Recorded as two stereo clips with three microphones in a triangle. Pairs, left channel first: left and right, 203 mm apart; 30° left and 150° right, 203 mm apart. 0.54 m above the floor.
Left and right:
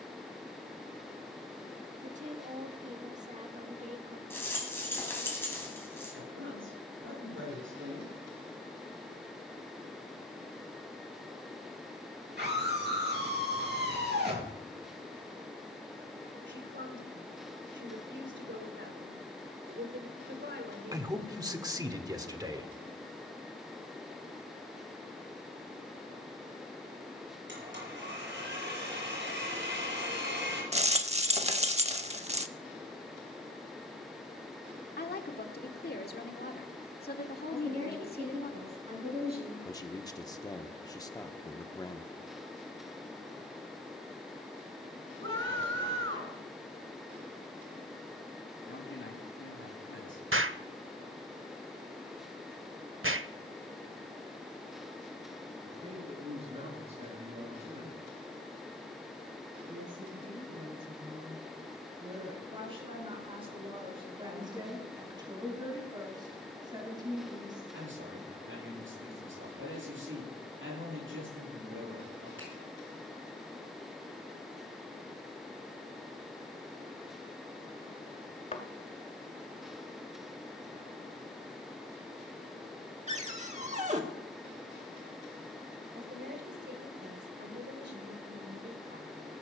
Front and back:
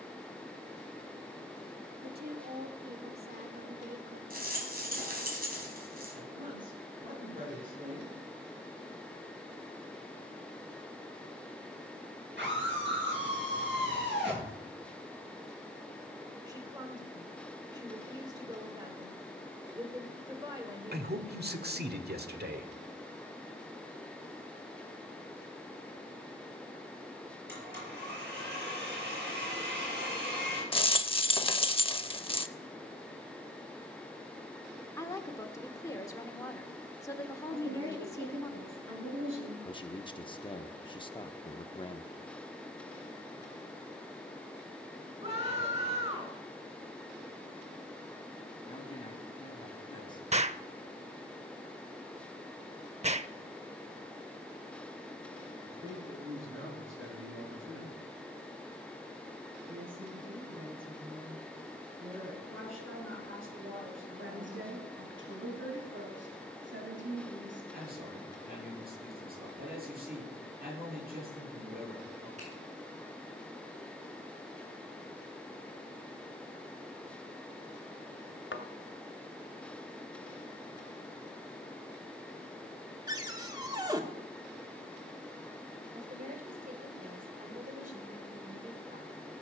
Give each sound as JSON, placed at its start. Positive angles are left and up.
{"t": 2.0, "sound": "a woman speaking", "azimuth_deg": -135, "distance_m": 1.3}
{"t": 4.3, "sound": "a rattle", "azimuth_deg": 170, "distance_m": 4.0}
{"t": 6.1, "sound": "a woman speaking", "azimuth_deg": -100, "distance_m": 7.0}
{"t": 12.4, "sound": "a scream", "azimuth_deg": -125, "distance_m": 7.5}
{"t": 16.5, "sound": "a woman speaking", "azimuth_deg": -80, "distance_m": 2.5}
{"t": 20.9, "sound": "a man speaking", "azimuth_deg": -155, "distance_m": 1.4}
{"t": 27.5, "sound": "a blender", "azimuth_deg": -115, "distance_m": 6.0}
{"t": 30.7, "sound": "a rattle", "azimuth_deg": -35, "distance_m": 0.7}
{"t": 35.0, "sound": "a woman speaking", "azimuth_deg": 100, "distance_m": 1.4}
{"t": 37.5, "sound": "a woman speaking", "azimuth_deg": -145, "distance_m": 7.0}
{"t": 39.6, "sound": "a man speaking", "azimuth_deg": 50, "distance_m": 0.8}
{"t": 45.2, "sound": "a scream", "azimuth_deg": -90, "distance_m": 7.0}
{"t": 48.7, "sound": "a man speaking", "azimuth_deg": 95, "distance_m": 3.5}
{"t": 50.3, "sound": "an explosion", "azimuth_deg": -90, "distance_m": 0.6}
{"t": 55.6, "sound": "a man speaking", "azimuth_deg": -150, "distance_m": 6.5}
{"t": 59.7, "sound": "a woman speaking", "azimuth_deg": -140, "distance_m": 6.5}
{"t": 62.5, "sound": "a woman speaking", "azimuth_deg": -150, "distance_m": 6.5}
{"t": 64.1, "sound": "a woman speaking", "azimuth_deg": -160, "distance_m": 4.0}
{"t": 67.7, "sound": "a man speaking", "azimuth_deg": -105, "distance_m": 8.5}
{"t": 72.4, "sound": "a finger snap", "azimuth_deg": -95, "distance_m": 7.5}
{"t": 78.5, "sound": "a thud", "azimuth_deg": 40, "distance_m": 1.4}
{"t": 83.1, "sound": "a cupboard door", "azimuth_deg": -95, "distance_m": 1.4}
{"t": 86.0, "sound": "a woman speaking", "azimuth_deg": -110, "distance_m": 2.5}